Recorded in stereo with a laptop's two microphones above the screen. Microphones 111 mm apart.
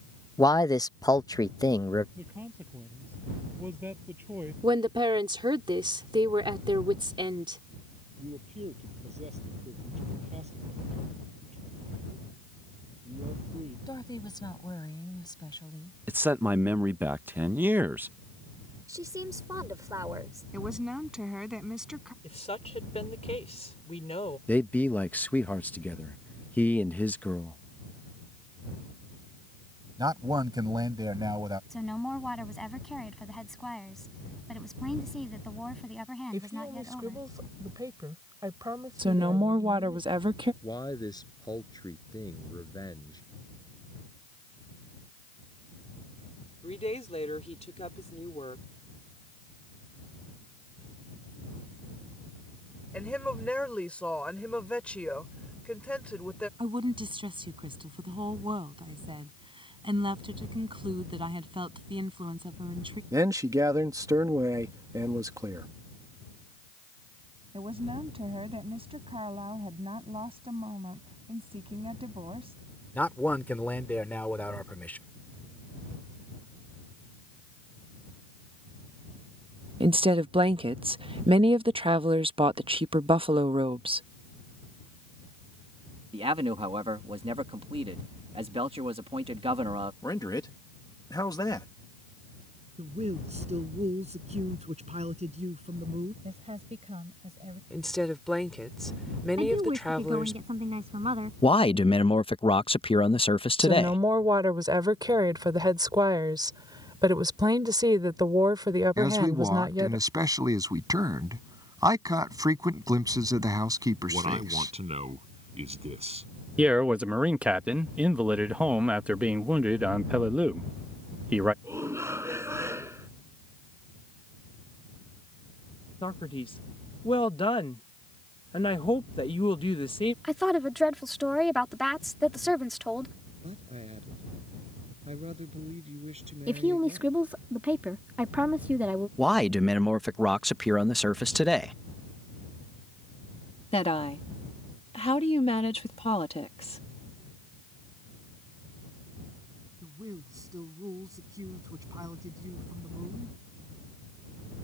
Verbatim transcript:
Why this paltry thing? Re- the consequence was that the choice... When the parents heard this, they were at their wits' end. You appear to possess the privilege of casting the You are free. Dorothy was not worrying, especially. It sent my memory back ten years. She seems fond of flowers. It was known to her that Mister Car- If such had been the case, we know. They'd be like sweethearts together, he and his girl. Not one can land there now without... So no more water was ever carried for the head squires, but it was plain to see that the war for the upper hand if was not yet over. The paper, I promise so no more water was ever carried... Why this paltry thing, revenge? Three days later, he took up his new work. And him of Nerli saw, and him of Vecchio, contented with that... I wouldn't distress you, Krista, for the whole world, I said, and left her to conclude that I had felt the influence of her intrigue. Then she gathered stern way and was clear. It was known to her that Mister Carlyle had not lost a moment in seeking a divorce. Not one can land there now without our permission. Instead of blankets, many of the travelers bought the cheaper buffalo robes. The avenue, however, was never completed, as Belcher was appointed governor of... Render it? How's that? The will still rules the cues which piloted you from the moon. This has become as every... Instead of blankets, many of the travelers... I do wish we could go and get something nice for Mother. Why do metamorphic rocks appear on the surface today? So no more water was ever carried for the head squires, but it was plain to see that the war for the upper as hand was walked, not yet... and especially as we turned, I caught frequent glimpses of the housekeeper's what face. What I want to know is this. Here was a Marine captain, invalided home after being wounded on Peleliu. He writes... Socrates, well done, and I hope that you will do the same. I thought of a dreadful story about the bats that the servants told. But, I added, I rather believe you wish to marry If he only again. scribbles the paper, I promise you that I will... Why do metamorphic rocks appear on the surface today? Said I. How do you manage with politics? The will still rules the cues which piloted you from the moon.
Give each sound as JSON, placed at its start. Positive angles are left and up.
{"t": 0.4, "sound": "a man speaking", "side_deg": 35}
{"t": 2.1, "sound": "a man speaking", "side_deg": -20}
{"t": 4.6, "sound": "a woman speaking", "side_deg": -45}
{"t": 8.2, "sound": "a man speaking", "side_deg": -80}
{"t": 13.9, "sound": "a woman speaking", "side_deg": 40}
{"t": 16.1, "sound": "a man speaking", "side_deg": -20}
{"t": 18.9, "sound": "a woman speaking", "side_deg": -30}
{"t": 20.5, "sound": "a woman speaking", "side_deg": -5}
{"t": 22.2, "sound": "a woman speaking", "side_deg": 70}
{"t": 24.5, "sound": "a man speaking", "side_deg": 15}
{"t": 30.0, "sound": "a man speaking", "side_deg": -40}
{"t": 31.7, "sound": "a woman speaking", "side_deg": 5}
{"t": 36.3, "sound": "a woman speaking", "side_deg": -35}
{"t": 39.0, "sound": "a woman speaking", "side_deg": -50}
{"t": 40.6, "sound": "a man speaking", "side_deg": 40}
{"t": 46.6, "sound": "a woman speaking", "side_deg": 75}
{"t": 52.9, "sound": "a woman speaking", "side_deg": 10}
{"t": 56.6, "sound": "a woman speaking", "side_deg": -50}
{"t": 63.1, "sound": "a man speaking", "side_deg": -30}
{"t": 67.5, "sound": "a woman speaking", "side_deg": -60}
{"t": 72.9, "sound": "a man speaking", "side_deg": 15}
{"t": 79.8, "sound": "a woman speaking", "side_deg": -55}
{"t": 86.1, "sound": "a man speaking", "side_deg": -60}
{"t": 90.0, "sound": "a man speaking", "side_deg": 35}
{"t": 92.8, "sound": "a man speaking", "side_deg": -80}
{"t": 96.2, "sound": "a woman speaking", "side_deg": -75}
{"t": 97.7, "sound": "a woman speaking", "side_deg": 5}
{"t": 99.4, "sound": "a woman speaking", "side_deg": -60}
{"t": 101.4, "sound": "a man speaking", "side_deg": 55}
{"t": 103.6, "sound": "a woman speaking", "side_deg": -40}
{"t": 109.0, "sound": "a man speaking", "side_deg": -35}
{"t": 114.1, "sound": "a man speaking", "side_deg": -70}
{"t": 116.6, "sound": "a man speaking", "side_deg": -10}
{"t": 121.6, "sound": "a shout", "side_deg": -25}
{"t": 126.0, "sound": "a man speaking", "side_deg": 50}
{"t": 130.2, "sound": "a woman speaking", "side_deg": 0}
{"t": 133.4, "sound": "a man speaking", "side_deg": -75}
{"t": 136.5, "sound": "a woman speaking", "side_deg": -15}
{"t": 139.2, "sound": "a man speaking", "side_deg": 0}
{"t": 143.7, "sound": "a woman speaking", "side_deg": 65}
{"t": 149.8, "sound": "a man speaking", "side_deg": -30}